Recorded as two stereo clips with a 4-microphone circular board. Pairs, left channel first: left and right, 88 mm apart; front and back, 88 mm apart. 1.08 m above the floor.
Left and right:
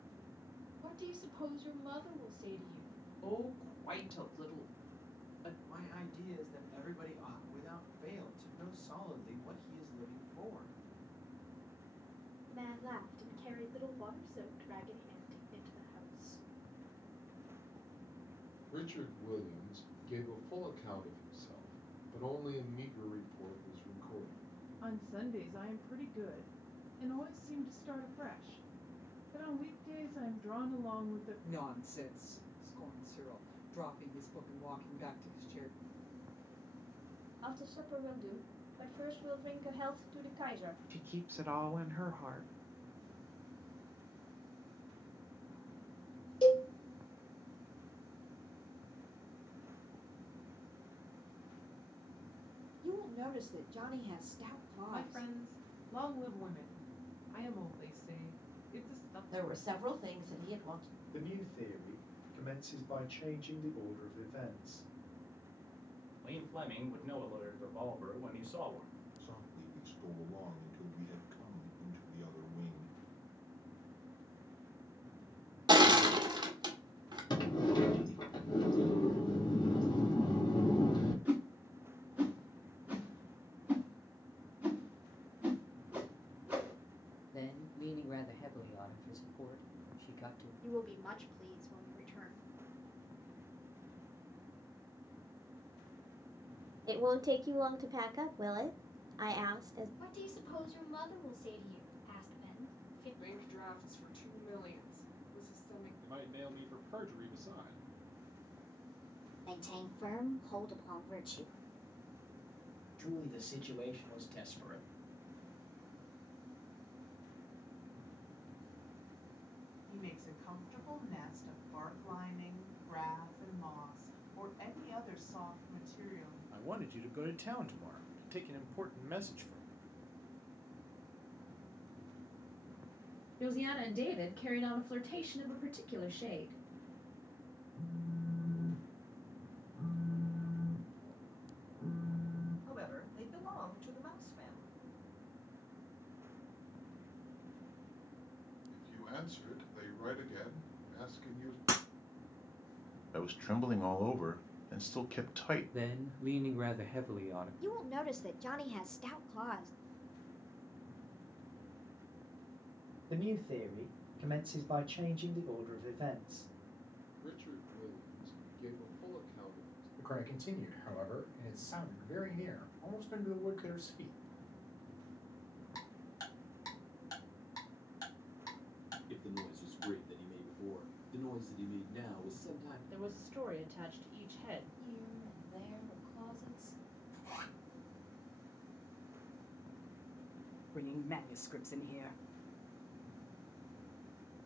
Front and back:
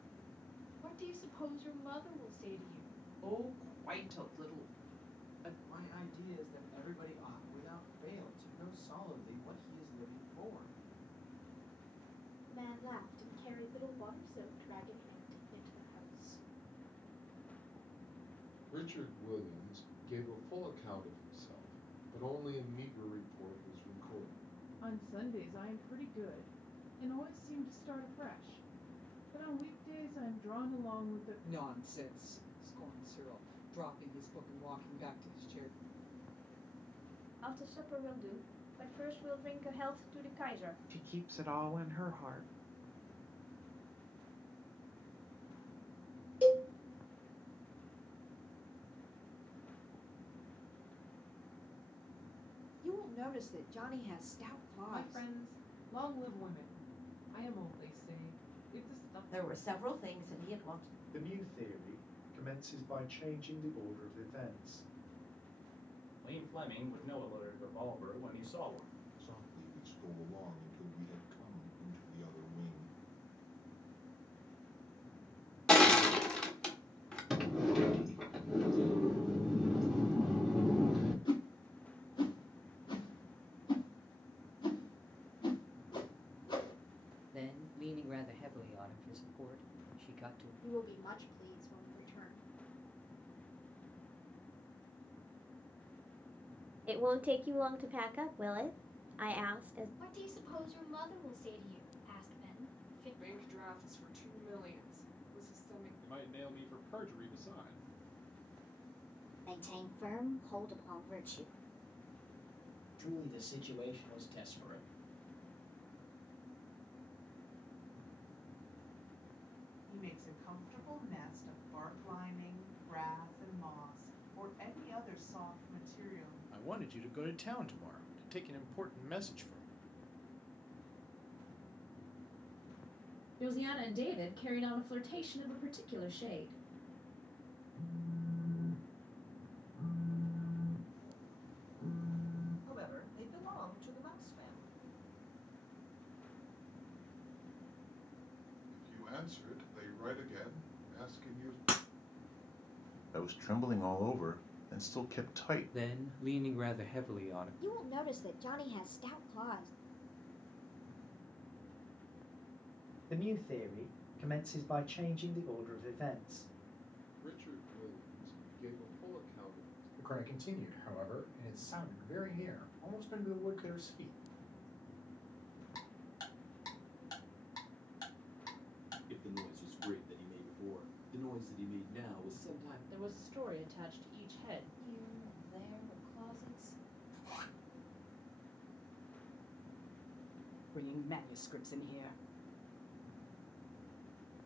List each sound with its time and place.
0.8 s a woman speaking: 75° right, 1.2 m
3.2 s a woman speaking: 85° left, 1.9 m
5.6 s a man speaking: 5° left, 1.4 m
12.5 s a woman speaking: 20° right, 1.2 m
18.7 s a man speaking: 50° left, 1.8 m
24.8 s a woman speaking: 5° right, 0.8 m
31.4 s a woman speaking: 25° left, 1.3 m
37.4 s a woman speaking: 110° right, 0.9 m
40.9 s a woman speaking: 135° right, 0.7 m
46.4 s a cowbell: 110° left, 1.6 m
52.8 s a woman speaking: 85° right, 0.6 m
54.9 s a woman speaking: 25° left, 1.0 m
59.3 s a woman speaking: 65° right, 1.2 m
61.1 s a man speaking: 75° left, 1.9 m
66.2 s a man speaking: 20° right, 1.4 m
69.2 s a man speaking: 35° left, 1.8 m
75.7 s crushing: 80° right, 0.8 m
77.3 s a sliding door: 90° left, 0.9 m
81.2 s a whoosh: 20° right, 1.0 m
87.3 s a man speaking: 100° left, 0.8 m
90.6 s a woman speaking: 5° left, 1.0 m
96.9 s a woman speaking: 115° right, 0.5 m
100.0 s a woman speaking: 80° left, 2 m
103.2 s a woman speaking: 95° left, 1.6 m
106.0 s a man speaking: 60° right, 0.6 m
109.4 s a woman speaking: 65° left, 1.7 m
113.0 s a man speaking: 10° left, 2 m
119.9 s a woman speaking: 65° left, 2.5 m
126.5 s a man speaking: 80° right, 0.6 m
133.4 s a woman speaking: 20° left, 1.5 m
137.8 s a phone buzzing: 25° left, 1.8 m
142.7 s a man speaking: 15° left, 1.6 m
148.7 s a man speaking: 100° left, 1.7 m
151.7 s breaking glass: 115° right, 1.3 m
153.1 s a man speaking: 20° left, 0.6 m
155.7 s a man speaking: 90° right, 0.6 m
157.6 s a woman speaking: 5° left, 0.5 m
163.1 s a man speaking: 80° right, 1.1 m
167.2 s a man speaking: 60° left, 1.3 m
170.0 s a man speaking: 40° left, 1.8 m
175.8 s ticking: 45° left, 1.1 m
179.1 s a man speaking: 75° left, 2.5 m
182.9 s a woman speaking: 155° right, 0.6 m
184.8 s a woman speaking: 55° left, 1.9 m
187.1 s a zipper: 35° left, 1.2 m
190.7 s a man speaking: 30° left, 0.5 m